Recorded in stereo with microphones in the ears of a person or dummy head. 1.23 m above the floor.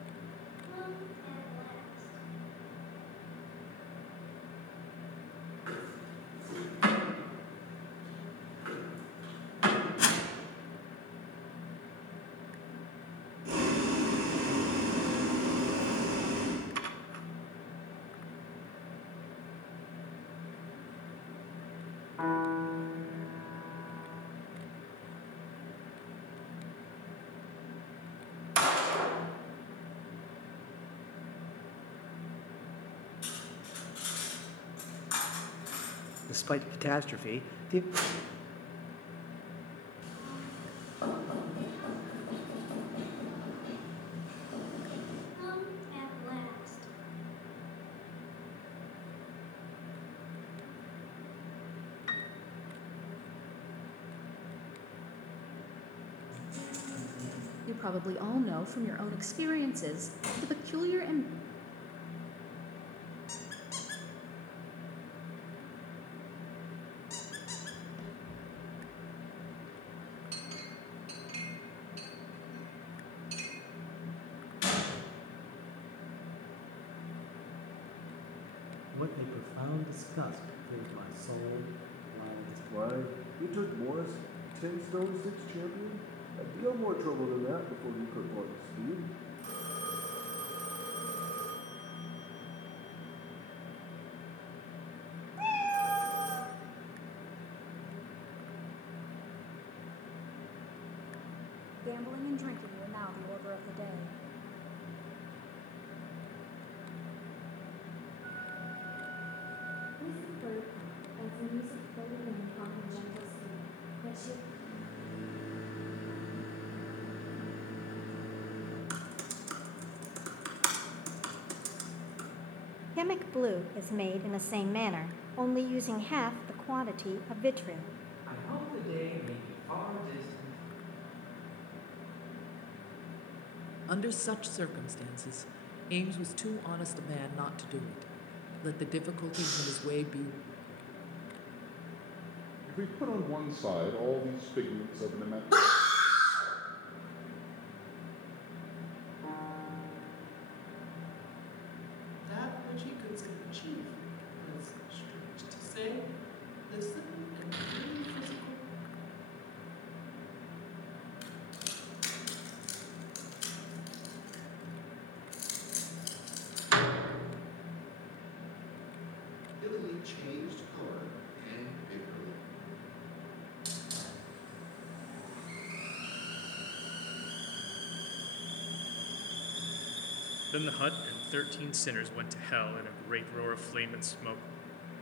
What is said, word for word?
Despite the catastrophe, the You probably all know from your own experiences the peculiar and What a profound disgust filled my soul while this Why, you took Morris ten stone six champion? I'd deal more trouble than that before you put one to speed. Gambling and drinking were now the order of the day. Missus Bird, as the music floated in upon her gentle sleep, that she Chemic blue is made in the same manner, only using half the quantity of vitriol. I hope the day may be far distant. Under such circumstances, Ames was too honest a man not to do it. Let the difficulties in his way be. If we put on one side all these figments of an immense. That which he could achieve was, strange to say, the simple and purely physical. Changed color and paperly. Then the hut and thirteen sinners went to hell in a great roar of flame and smoke.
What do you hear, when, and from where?
0.7 s a woman speaking: 20° left (ahead or behind), 6.5 m
5.7 s a drawer: 85° right, 5.5 m
10.0 s a whoosh: 70° left (ahead or behind), 1.4 m
13.4 s boiling: 65° right (ahead or behind), 5 m
16.8 s dishes clattering: 55° right (ahead or behind), 0.7 m
22.2 s a piano: 10° right (ahead or behind), 4 m
28.6 s a gunshot: 60° right (ahead or behind), 2.0 m
33.2 s cutlery clinking: 25° left (ahead or behind), 6 m
36.3 s a man speaking: 15° left (ahead or behind), 0.6 m
37.9 s a whoosh: 70° right (ahead or behind), 2 m
40.0 s knocking: 50° left (ahead or behind), 4 m
45.4 s a woman speaking: 75° left (ahead or behind), 4 m
52.1 s a piano: 15° left (ahead or behind), 0.6 m
56.3 s a guitar: 35° right (ahead or behind), 3 m
57.7 s a woman speaking: 20° right (ahead or behind), 0.7 m
60.2 s a gunshot: 35° left (ahead or behind), 1.0 m
63.3 s a squeak: 15° left (ahead or behind), 1.5 m
67.7 s running footsteps: centre (ahead or behind), 1.4 m; by 70.2 s 55° right (ahead or behind), 3.5 m
70.3 s a clink: 35° right (ahead or behind), 1.8 m
74.6 s a gunshot: 45° left (ahead or behind), 4 m
78.9 s a man speaking: 70° right (ahead or behind), 0.6 m
82.7 s a man speaking: 25° right (ahead or behind), 0.9 m
89.4 s a phone ringing: 70° right (ahead or behind), 4.5 m
95.4 s a cat meowing: 10° right (ahead or behind), 0.9 m
101.8 s a woman speaking: 15° right (ahead or behind), 0.8 m
108.2 s a flute: 60° right (ahead or behind), 3.5 m
110.0 s a woman speaking: 20° left (ahead or behind), 2.5 m
114.5 s a microwave: 60° left (ahead or behind), 7 m
118.9 s typing on a keyboard: 65° right (ahead or behind), 1.2 m
123.0 s a woman speaking: 10° right (ahead or behind), 0.5 m
128.3 s a man speaking: 85° right, 2.5 m
133.9 s a woman speaking: 40° left (ahead or behind), 0.6 m
139.3 s breathing: 40° right (ahead or behind), 4 m
142.7 s a man speaking: 10° right (ahead or behind), 1.1 m
145.5 s a scream: 70° left (ahead or behind), 2 m
149.2 s a piano: 25° left (ahead or behind), 1.9 m
152.2 s a woman speaking: 80° left, 2.5 m
157.5 s an explosion: 60° right (ahead or behind), 1.2 m
161.2 s a crack: 75° left (ahead or behind), 3 m
166.7 s a door slam: 80° right, 0.7 m
169.6 s a man speaking: 60° left (ahead or behind), 3.5 m
173.7 s a hiss: 25° right (ahead or behind), 3.5 m
180.5 s a man speaking: 45° left (ahead or behind), 0.5 m